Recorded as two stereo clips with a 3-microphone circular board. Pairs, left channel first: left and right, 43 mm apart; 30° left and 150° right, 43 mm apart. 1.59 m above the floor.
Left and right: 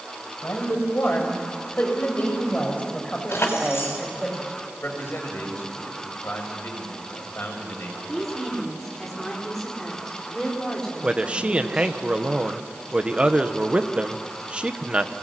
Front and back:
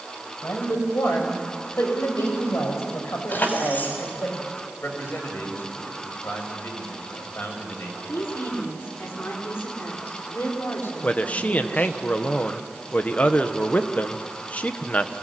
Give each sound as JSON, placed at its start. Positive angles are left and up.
{"t": 0.4, "sound": "a woman speaking", "azimuth_deg": 60, "distance_m": 7.0}
{"t": 3.3, "sound": "keys jangling", "azimuth_deg": 75, "distance_m": 6.5}
{"t": 4.8, "sound": "a man speaking", "azimuth_deg": 65, "distance_m": 7.0}
{"t": 8.1, "sound": "a woman speaking", "azimuth_deg": 10, "distance_m": 4.5}
{"t": 11.0, "sound": "a man speaking", "azimuth_deg": -25, "distance_m": 1.3}